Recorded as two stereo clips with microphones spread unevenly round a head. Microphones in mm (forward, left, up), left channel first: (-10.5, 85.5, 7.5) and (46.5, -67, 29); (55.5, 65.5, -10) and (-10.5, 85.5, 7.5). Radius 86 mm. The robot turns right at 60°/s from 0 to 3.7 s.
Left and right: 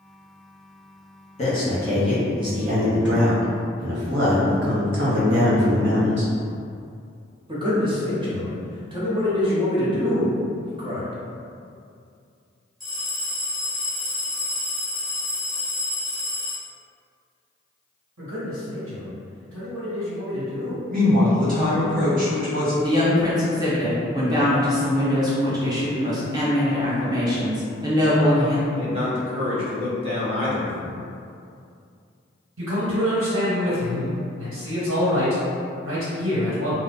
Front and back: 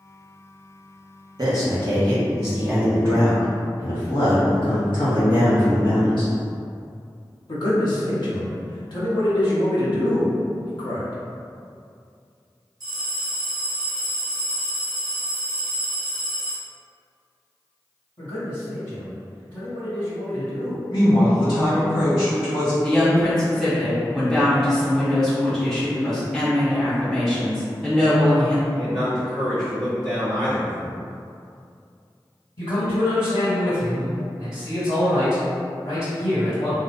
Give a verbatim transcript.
This, I take it, is the end of the drought, and a flood will come tumbling down from the mountains. For goodness sake, Joey, tell me what it is you want me to do, he cried. For goodness sake, Joey, tell me what it is you want me to do. Meanwhile, the time approached which was the young prince exhibited when bowing to some windows from which issued the most animated acclamations. The noble and handsome had not the courage to look down either of them. You come to an understanding with him, and see it's all right, right here at once.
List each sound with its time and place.
1.4 s a man speaking: 165° left, 0.9 m; by 6.3 s 55° right, 0.9 m
7.5 s a man speaking: 20° right, 0.9 m
12.8 s a bell: 155° right, 0.5 m
18.2 s a man speaking: 80° right, 1.8 m
20.9 s a woman speaking: 35° right, 1.4 m
22.8 s a woman speaking: 120° right, 0.7 m
28.7 s a man speaking: 130° right, 0.8 m
32.6 s a man speaking: 75° right, 1.8 m